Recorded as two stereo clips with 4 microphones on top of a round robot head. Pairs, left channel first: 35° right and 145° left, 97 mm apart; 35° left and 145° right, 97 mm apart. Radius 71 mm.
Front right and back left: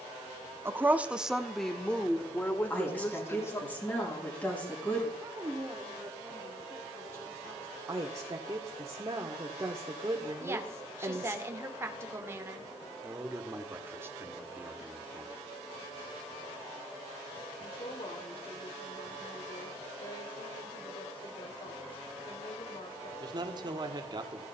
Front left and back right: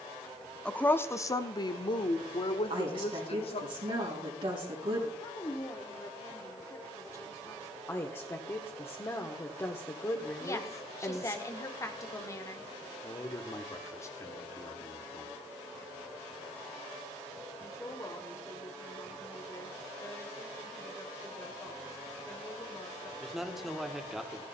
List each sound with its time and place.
0.7 s a woman speaking: 105° left, 0.8 m; by 3.7 s 25° left, 1.9 m
2.7 s a woman speaking: 110° right, 5 m
5.2 s a woman speaking: 85° left, 1.4 m
7.9 s a woman speaking: 95° left, 1.2 m
10.4 s a woman speaking: 85° left, 1.7 m
13.0 s a man speaking: 85° left, 1.3 m
17.6 s a woman speaking: 20° right, 1.9 m
23.2 s a man speaking: 130° left, 1.4 m